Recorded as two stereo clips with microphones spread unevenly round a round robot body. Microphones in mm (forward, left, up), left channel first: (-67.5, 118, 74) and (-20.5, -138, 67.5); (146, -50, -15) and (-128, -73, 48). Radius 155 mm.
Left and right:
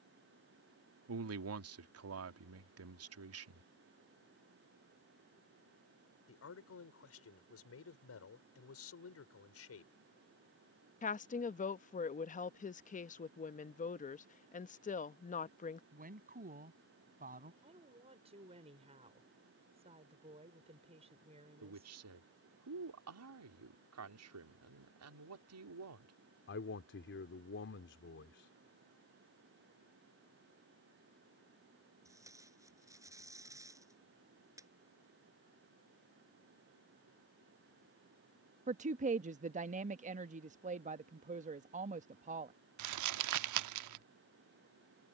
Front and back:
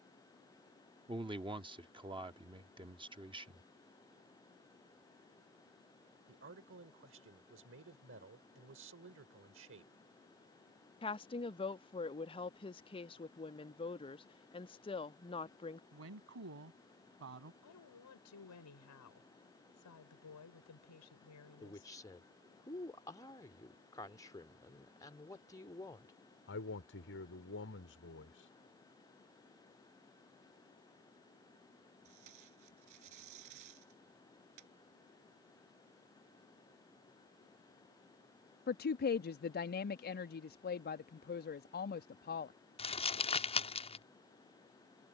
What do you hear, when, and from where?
1.1 s a man speaking: 100° right
6.3 s a man speaking: 130° left
11.0 s a woman speaking: 50° left
15.9 s a woman speaking: 140° right
17.6 s a woman speaking: 10° right
21.6 s a man speaking: 65° right
26.5 s a man speaking: 55° left
32.0 s tape being pulled: 160° right
38.7 s a woman speaking: 25° right
42.8 s crumpling: 65° right